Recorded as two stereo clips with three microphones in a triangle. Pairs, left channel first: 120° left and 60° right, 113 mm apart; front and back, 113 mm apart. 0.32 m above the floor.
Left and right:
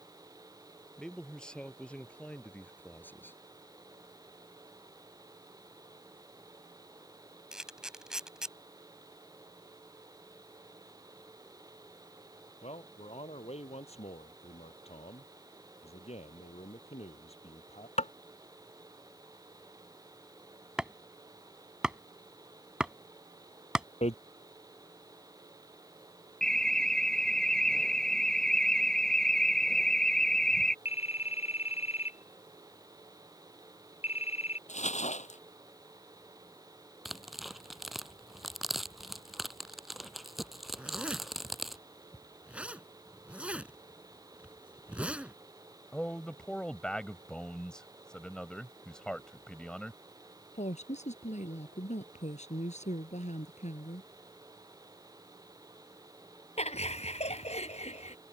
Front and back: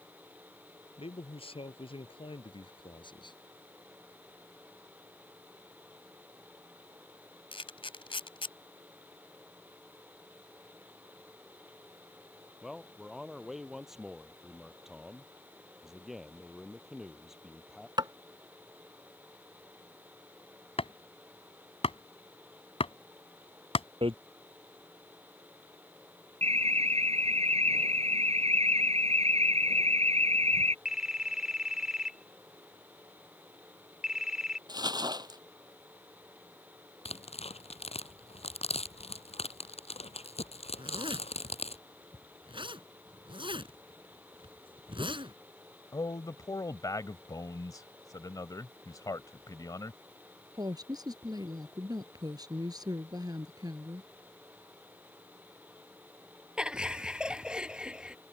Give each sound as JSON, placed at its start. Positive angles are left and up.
{"t": 1.0, "sound": "a man speaking", "azimuth_deg": 35}
{"t": 7.5, "sound": "a camera shutter", "azimuth_deg": 25}
{"t": 12.6, "sound": "a man speaking", "azimuth_deg": 95}
{"t": 18.0, "sound": "tapping", "azimuth_deg": 130}
{"t": 20.8, "sound": "chopping", "azimuth_deg": 20}
{"t": 24.0, "sound": "hammering", "azimuth_deg": 140}
{"t": 26.4, "sound": "an alarm", "azimuth_deg": -155}
{"t": 30.9, "sound": "a phone ringing", "azimuth_deg": 95}
{"t": 34.7, "sound": "crumpling", "azimuth_deg": 125}
{"t": 37.0, "sound": "tearing paper", "azimuth_deg": 30}
{"t": 40.8, "sound": "a zipper", "azimuth_deg": -140}
{"t": 45.9, "sound": "a man speaking", "azimuth_deg": 40}
{"t": 50.5, "sound": "a woman speaking", "azimuth_deg": 125}
{"t": 56.6, "sound": "laughter", "azimuth_deg": 95}